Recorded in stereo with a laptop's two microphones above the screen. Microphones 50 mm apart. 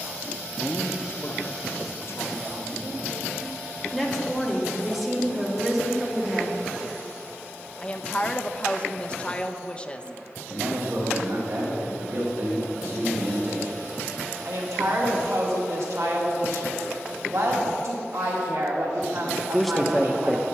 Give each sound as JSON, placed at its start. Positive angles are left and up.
{"t": 0.6, "sound": "a man speaking", "side_deg": 25, "distance_m": 0.8}
{"t": 3.9, "sound": "a woman speaking", "side_deg": -5, "distance_m": 1.3}
{"t": 7.8, "sound": "a woman speaking", "side_deg": 20, "distance_m": 0.5}
{"t": 10.5, "sound": "a man speaking", "side_deg": -70, "distance_m": 2.0}
{"t": 14.4, "sound": "a woman speaking", "side_deg": -75, "distance_m": 2.0}
{"t": 19.4, "sound": "a man speaking", "side_deg": 0, "distance_m": 0.7}